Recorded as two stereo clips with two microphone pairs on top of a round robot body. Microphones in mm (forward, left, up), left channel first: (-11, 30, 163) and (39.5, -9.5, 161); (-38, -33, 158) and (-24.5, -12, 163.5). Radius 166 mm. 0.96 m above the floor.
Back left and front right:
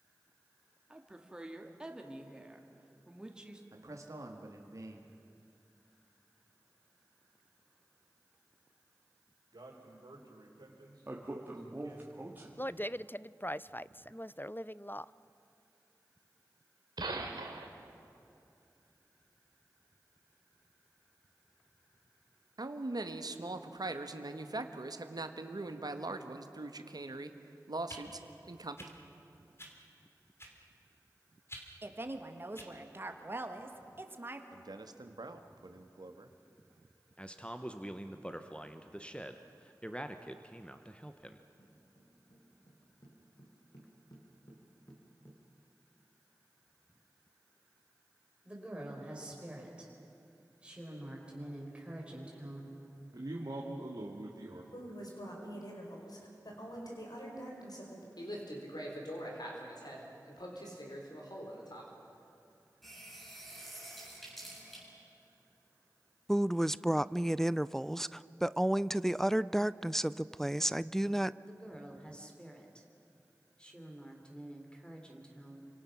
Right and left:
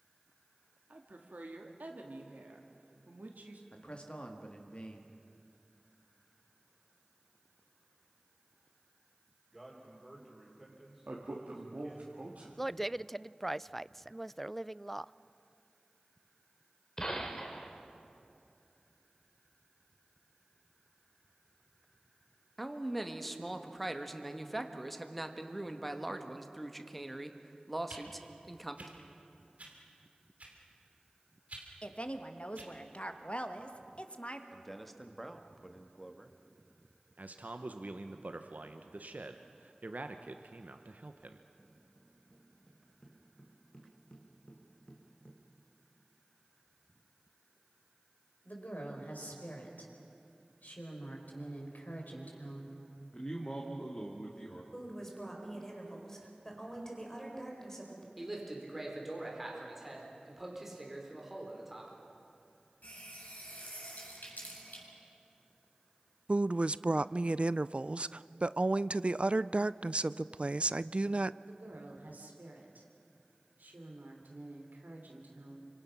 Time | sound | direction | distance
0.9 | a woman speaking | 40° left | 2.5 m
3.7 | a man speaking | 80° right | 1.7 m
9.5 | a man speaking | 35° right | 3.5 m
11.1 | a man speaking | 25° left | 1.8 m
12.6 | a woman speaking | straight behind | 0.6 m
17.0 | a gunshot | 55° right | 2 m
22.6 | a man speaking | 40° right | 1.6 m
27.9 | a whoosh | 90° left | 3 m
31.8 | a woman speaking | 90° right | 1.8 m
34.5 | a man speaking | 40° right | 1.6 m
37.2 | a man speaking | 70° left | 1.1 m
41.6 | footsteps | 155° left | 5 m
48.5 | a woman speaking | 110° right | 5 m
53.1 | a man speaking | 70° right | 2 m
54.7 | a woman speaking | 160° left | 4.5 m
58.2 | a man speaking | 140° left | 4.5 m
62.8 | a running tap | 130° right | 7.5 m
66.3 | a woman speaking | 60° left | 0.6 m
71.4 | a woman speaking | 65° left | 3 m